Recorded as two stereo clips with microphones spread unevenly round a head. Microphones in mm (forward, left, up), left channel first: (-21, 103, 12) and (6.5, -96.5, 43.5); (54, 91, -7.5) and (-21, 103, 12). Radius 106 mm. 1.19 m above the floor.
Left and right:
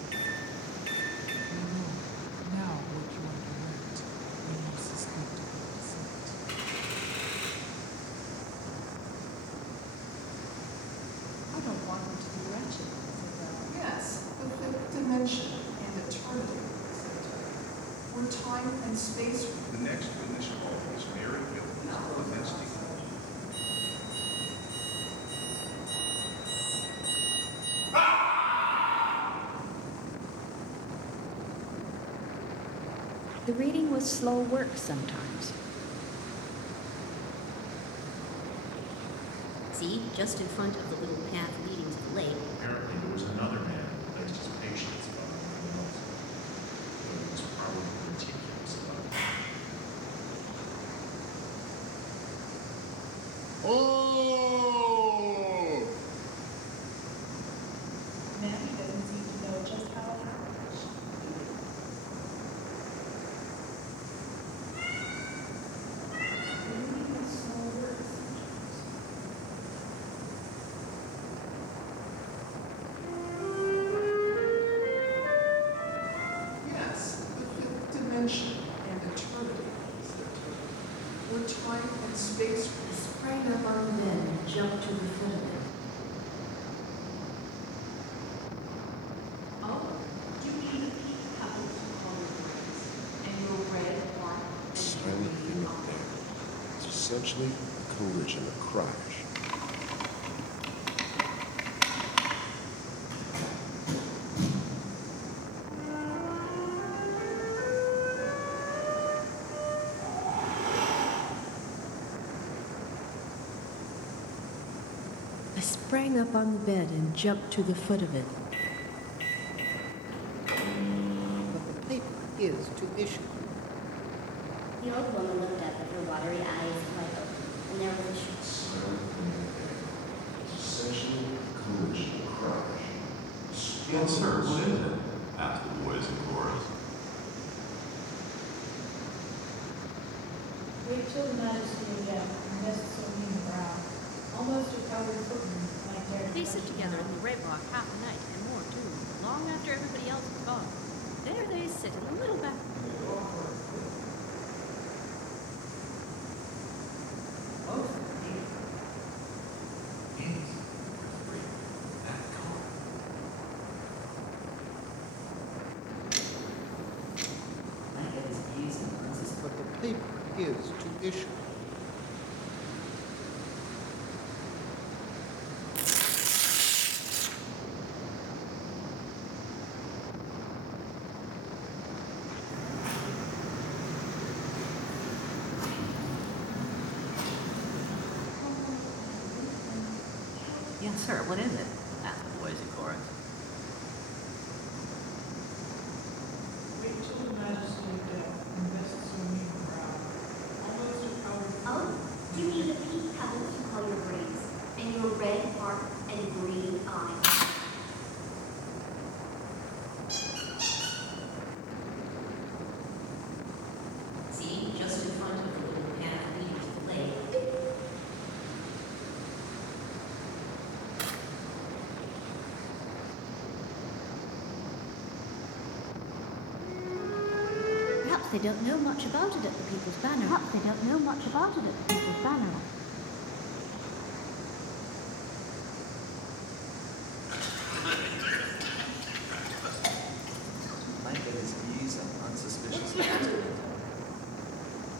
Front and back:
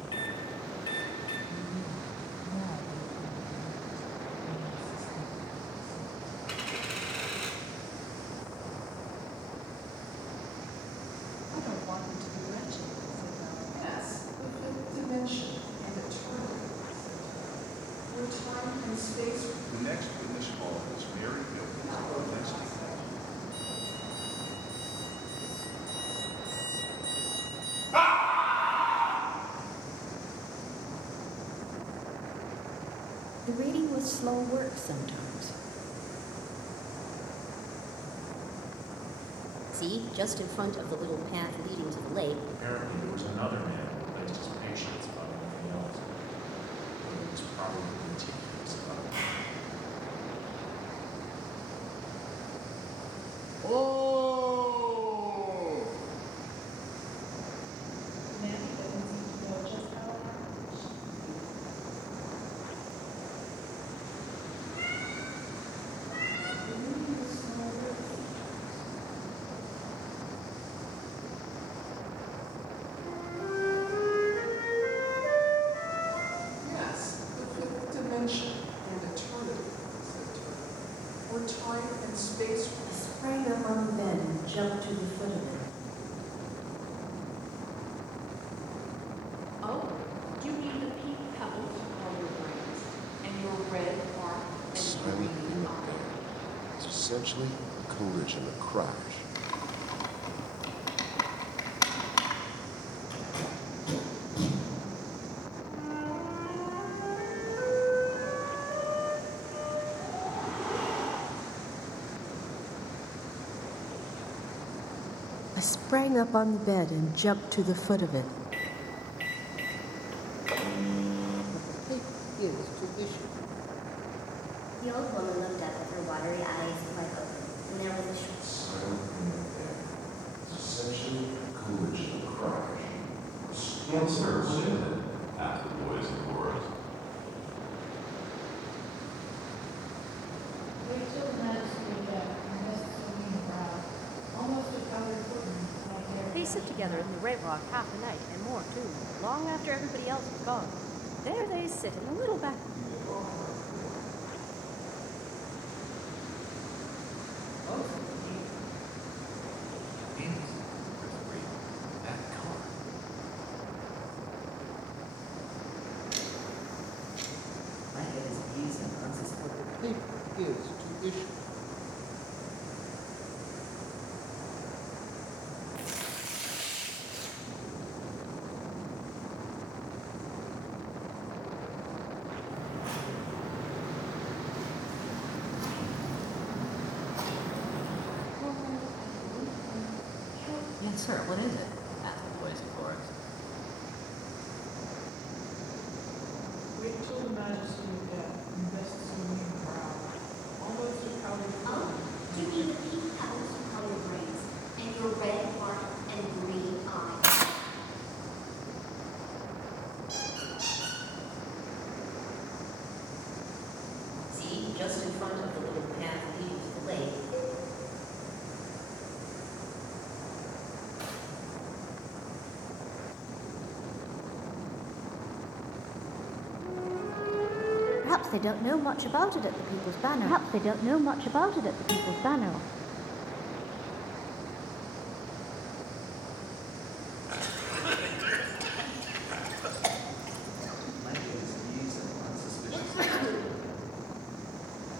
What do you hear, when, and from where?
0.1 s a microwave: 15° right, 1.3 m
1.5 s a woman speaking: 70° right, 0.8 m
6.5 s a dropped coin: 80° left, 3.5 m
11.5 s a woman speaking: 160° left, 1.2 m
13.7 s a woman speaking: 155° right, 3 m
19.7 s a man speaking: 135° left, 2.0 m
21.8 s a man speaking: 160° left, 3.5 m
23.5 s an alarm clock: 155° left, 5.5 m
27.9 s a scream: 70° left, 7 m
33.5 s a woman speaking: straight behind, 0.6 m
39.7 s a woman speaking: 135° left, 0.9 m
42.5 s a man speaking: 135° left, 2.5 m
49.1 s a clap: 170° left, 7 m
53.6 s a shout: 130° right, 0.6 m
58.3 s a woman speaking: 160° right, 3 m
64.7 s a cat meowing: 45° left, 2.5 m
66.6 s a woman speaking: 155° left, 6 m
73.0 s a flute: 30° left, 3 m
76.6 s a woman speaking: 150° left, 3 m
82.9 s a woman speaking: 130° left, 4 m
89.6 s a woman speaking: 95° left, 2.5 m
94.8 s a man speaking: 155° left, 0.6 m
99.3 s typing on a keyboard: 5° right, 0.8 m
103.1 s tape being pulled: 20° left, 4.5 m
105.7 s a flute: 125° left, 5 m
109.9 s a whoosh: 120° right, 0.9 m
115.6 s a woman speaking: 40° left, 0.5 m
118.5 s a microwave: 95° left, 2 m
121.5 s a man speaking: 25° right, 0.6 m
124.8 s a woman speaking: 35° left, 3 m
128.4 s a man speaking: 125° left, 5 m
133.9 s a man speaking: 155° right, 3 m
140.8 s a woman speaking: 155° right, 5 m
146.3 s a woman speaking: 105° left, 0.7 m
152.7 s a man speaking: 175° right, 4.5 m
157.6 s a man speaking: 15° left, 3 m
160.2 s a man speaking: 105° left, 3 m
166.1 s ticking: 170° right, 0.8 m
167.9 s a man speaking: 115° left, 6 m
169.4 s a man speaking: 170° right, 0.9 m
175.8 s tearing paper: 95° right, 0.6 m
182.5 s footsteps: 160° right, 4 m; by 188.3 s 130° left, 2 m
188.4 s a woman speaking: 105° left, 2.5 m
190.8 s a man speaking: 5° left, 0.9 m
196.8 s a woman speaking: 125° left, 4 m
201.7 s a woman speaking: 15° left, 4 m
207.2 s tearing paper: 120° left, 0.9 m
210.1 s a squeak: 160° right, 6.5 m
214.3 s a woman speaking: 100° left, 6.5 m
217.3 s a cowbell: 125° right, 1.3 m
221.0 s crushing: 120° right, 1.0 m
226.6 s a flute: 170° left, 5.5 m
228.0 s a woman speaking: 45° left, 0.7 m
230.2 s a woman speaking: 95° left, 0.5 m
231.9 s a guitar: 5° right, 1.3 m
237.3 s a cough: 110° left, 1.8 m
241.0 s a man speaking: 155° right, 1.6 m
242.7 s a sneeze: 35° left, 1.9 m